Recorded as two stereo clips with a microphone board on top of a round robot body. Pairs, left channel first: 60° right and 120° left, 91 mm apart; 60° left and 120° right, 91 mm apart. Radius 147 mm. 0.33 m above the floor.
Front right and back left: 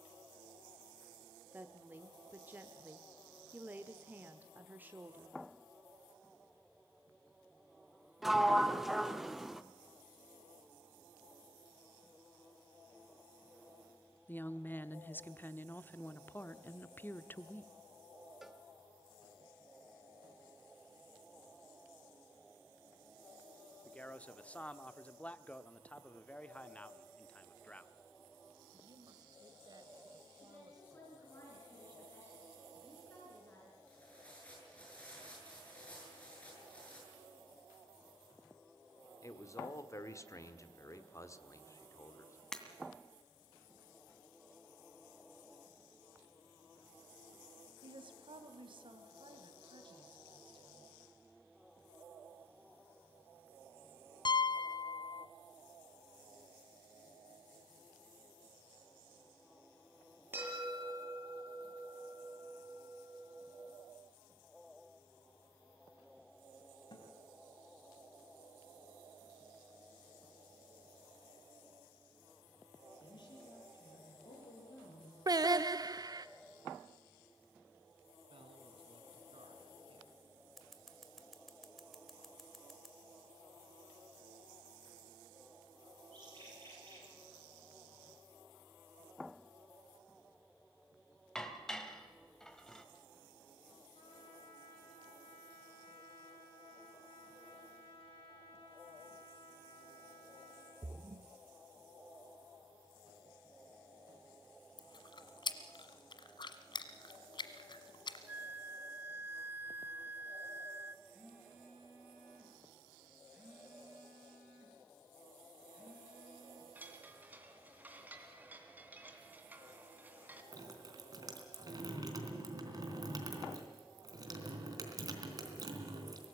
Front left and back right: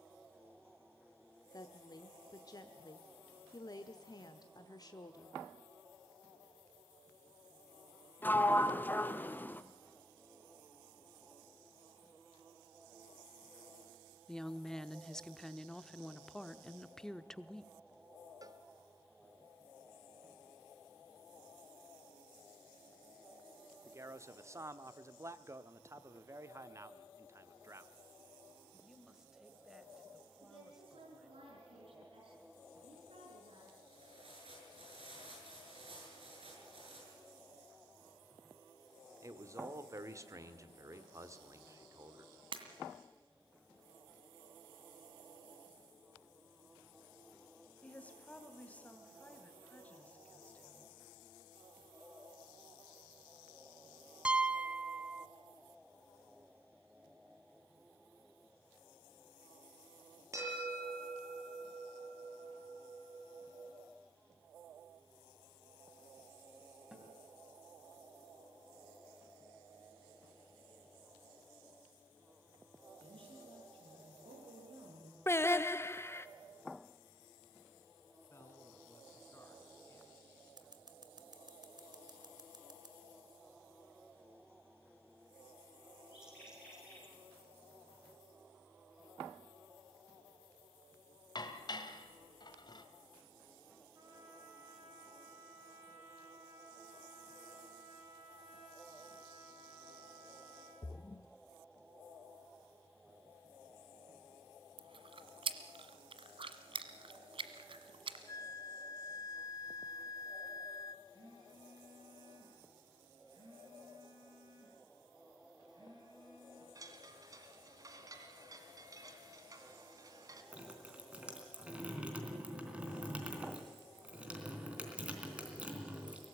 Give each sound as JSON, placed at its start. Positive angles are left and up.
{"t": 1.5, "sound": "a woman speaking", "azimuth_deg": 60, "distance_m": 1.1}
{"t": 8.2, "sound": "a sliding door", "azimuth_deg": 35, "distance_m": 1.2}
{"t": 14.3, "sound": "a woman speaking", "azimuth_deg": -20, "distance_m": 1.0}
{"t": 18.4, "sound": "a cowbell", "azimuth_deg": -155, "distance_m": 1.2}
{"t": 23.9, "sound": "a man speaking", "azimuth_deg": -120, "distance_m": 1.0}
{"t": 28.7, "sound": "a woman speaking", "azimuth_deg": 155, "distance_m": 2.0}
{"t": 30.4, "sound": "a woman speaking", "azimuth_deg": -125, "distance_m": 6.0}
{"t": 33.9, "sound": "tearing paper", "azimuth_deg": -135, "distance_m": 9.0}
{"t": 39.2, "sound": "a man speaking", "azimuth_deg": -90, "distance_m": 1.7}
{"t": 42.5, "sound": "breaking glass", "azimuth_deg": -145, "distance_m": 2.0}
{"t": 47.8, "sound": "a woman speaking", "azimuth_deg": 135, "distance_m": 2.5}
{"t": 54.2, "sound": "a piano", "azimuth_deg": -45, "distance_m": 0.6}
{"t": 60.3, "sound": "a bell", "azimuth_deg": -175, "distance_m": 8.0}
{"t": 66.9, "sound": "a guitar", "azimuth_deg": -35, "distance_m": 3.5}
{"t": 73.0, "sound": "a woman speaking", "azimuth_deg": -95, "distance_m": 9.0}
{"t": 75.3, "sound": "singing", "azimuth_deg": 110, "distance_m": 0.9}
{"t": 78.3, "sound": "a man speaking", "azimuth_deg": 120, "distance_m": 4.5}
{"t": 80.6, "sound": "scissors", "azimuth_deg": -150, "distance_m": 2.0}
{"t": 86.1, "sound": "a bird", "azimuth_deg": 160, "distance_m": 7.0}
{"t": 91.3, "sound": "dishes clattering", "azimuth_deg": 25, "distance_m": 1.7}
{"t": 94.0, "sound": "a trumpet", "azimuth_deg": -65, "distance_m": 9.0}
{"t": 100.8, "sound": "a splash", "azimuth_deg": 75, "distance_m": 0.7}
{"t": 104.8, "sound": "chewing", "azimuth_deg": -95, "distance_m": 1.3}
{"t": 108.3, "sound": "a flute", "azimuth_deg": 65, "distance_m": 1.3}
{"t": 111.0, "sound": "a phone buzzing", "azimuth_deg": -160, "distance_m": 7.0}
{"t": 116.8, "sound": "a chime", "azimuth_deg": -170, "distance_m": 2.0}
{"t": 120.5, "sound": "dripping", "azimuth_deg": 165, "distance_m": 3.5}